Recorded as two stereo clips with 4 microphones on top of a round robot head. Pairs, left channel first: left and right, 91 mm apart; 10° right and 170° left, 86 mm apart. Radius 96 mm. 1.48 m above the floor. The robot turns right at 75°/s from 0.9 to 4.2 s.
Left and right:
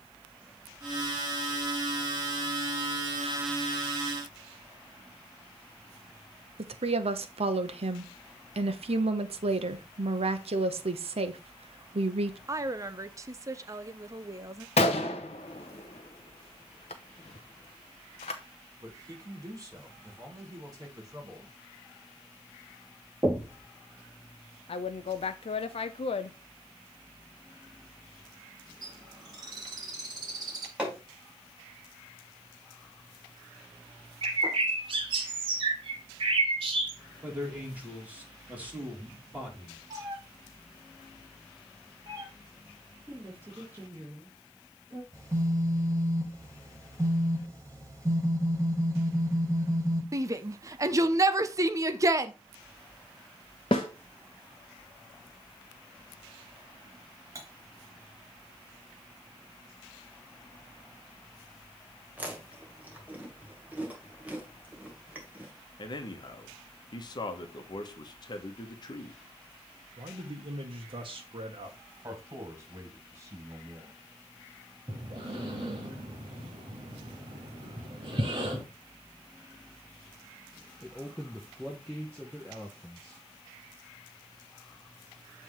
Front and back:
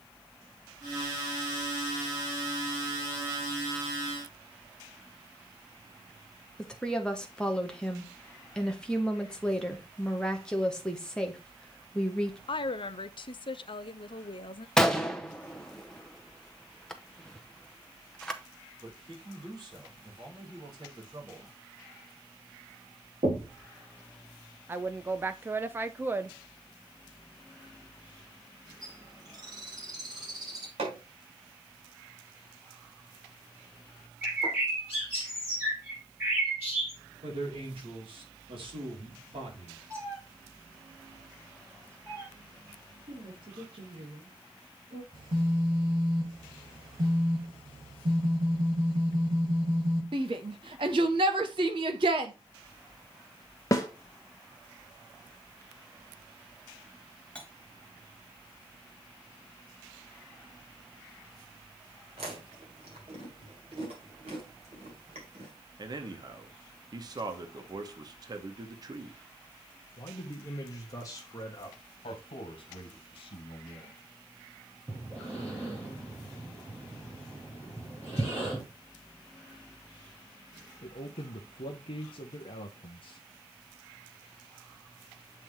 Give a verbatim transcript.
The three of us followed him, and a few moments later, miraculously safe, we reached... I remember two such elegant little whales. But he can do so, if only he will take the trouble. I wouldn't go back to it if I could. Other angels assume body. He lifted a finger. Leaving, and you'll never see me again! And anyhow, he saw that the horse was tethered to the tree. Why did the image thus spread out? Arthurus waited to see no more. It opened the floodgates of the elephants.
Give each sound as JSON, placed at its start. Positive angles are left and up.
{"t": 6.6, "sound": "a woman speaking", "azimuth_deg": -90, "distance_m": 0.8}
{"t": 12.5, "sound": "a woman speaking", "azimuth_deg": -35, "distance_m": 0.6}
{"t": 14.8, "sound": "a gunshot", "azimuth_deg": 75, "distance_m": 0.7}
{"t": 18.8, "sound": "a man speaking", "azimuth_deg": -145, "distance_m": 4.5}
{"t": 23.2, "sound": "knocking", "azimuth_deg": -160, "distance_m": 2.5}
{"t": 24.7, "sound": "a woman speaking", "azimuth_deg": 105, "distance_m": 0.5}
{"t": 28.8, "sound": "a bird", "azimuth_deg": -130, "distance_m": 2.0}
{"t": 30.8, "sound": "hammering", "azimuth_deg": -170, "distance_m": 4.0}
{"t": 34.2, "sound": "a bird", "azimuth_deg": -115, "distance_m": 2.0}
{"t": 37.2, "sound": "a man speaking", "azimuth_deg": -165, "distance_m": 4.0}
{"t": 39.9, "sound": "a cat meowing", "azimuth_deg": -120, "distance_m": 1.7}
{"t": 43.1, "sound": "a woman speaking", "azimuth_deg": -160, "distance_m": 3.0}
{"t": 45.1, "sound": "a phone buzzing", "azimuth_deg": -145, "distance_m": 6.0}
{"t": 50.1, "sound": "a shout", "azimuth_deg": -145, "distance_m": 0.6}
{"t": 53.7, "sound": "a snare drum", "azimuth_deg": 45, "distance_m": 1.0}
{"t": 57.4, "sound": "cutlery clinking", "azimuth_deg": -85, "distance_m": 0.5}
{"t": 62.2, "sound": "chewing", "azimuth_deg": -160, "distance_m": 1.9}
{"t": 65.8, "sound": "a man speaking", "azimuth_deg": 130, "distance_m": 1.1}
{"t": 70.0, "sound": "a man speaking", "azimuth_deg": -55, "distance_m": 1.1}
{"t": 72.0, "sound": "a man speaking", "azimuth_deg": -30, "distance_m": 1.9}
{"t": 74.9, "sound": "breathing", "azimuth_deg": -115, "distance_m": 1.7}
{"t": 80.8, "sound": "a man speaking", "azimuth_deg": 5, "distance_m": 0.7}